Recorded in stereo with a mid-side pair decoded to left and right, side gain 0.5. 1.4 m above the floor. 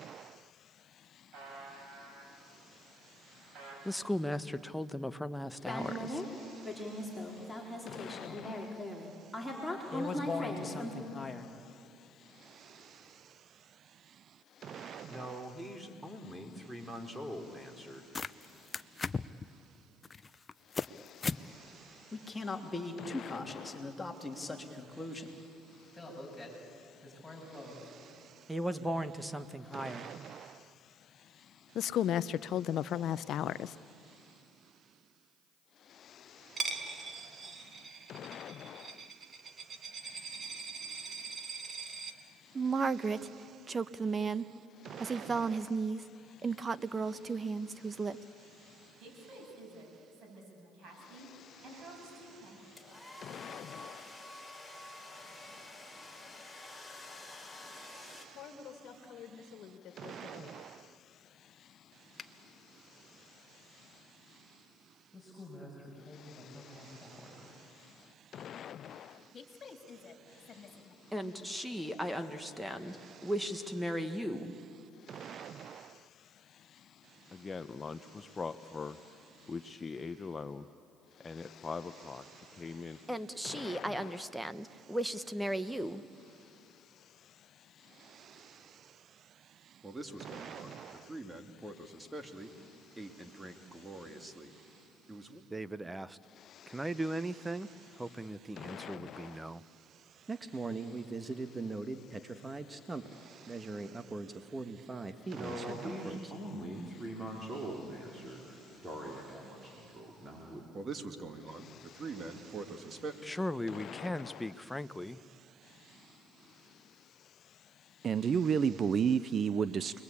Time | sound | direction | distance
1.3 | a buzzer | 60° right | 8.5 m
3.9 | a woman speaking | 5° left | 1.0 m
5.7 | a woman speaking | 5° left | 4 m
9.9 | a man speaking | 25° left | 2.5 m
15.1 | a man speaking | 5° right | 3.5 m
18.1 | tearing paper | 25° left | 0.6 m
22.1 | a man speaking | 15° left | 3 m
25.9 | a man speaking | 5° left | 9 m
28.5 | a man speaking | 10° right | 1.5 m
31.8 | a woman speaking | 60° left | 0.7 m
36.6 | a dropped coin | 40° right | 2 m
42.5 | a woman speaking | 30° right | 0.9 m
49.0 | a woman speaking | 55° right | 9.5 m
52.8 | a hair dryer | 5° left | 5 m
58.4 | a woman speaking | 60° left | 2 m
62.2 | a finger snap | 25° left | 1.3 m
65.1 | a woman speaking | straight ahead | 7 m
69.3 | a woman speaking | 40° left | 3.5 m
71.1 | a woman speaking | 5° right | 1.7 m
77.3 | a man speaking | 25° left | 0.8 m
83.1 | a woman speaking | 10° right | 1.1 m
89.8 | a man speaking | 20° right | 2.5 m
95.5 | a man speaking | 15° right | 0.8 m
100.3 | a man speaking | 25° right | 1.3 m
105.3 | a man speaking | 25° right | 4.5 m
110.7 | a man speaking | 40° right | 2.5 m
113.2 | a man speaking | 10° left | 0.8 m
118.0 | a man speaking | 45° right | 0.6 m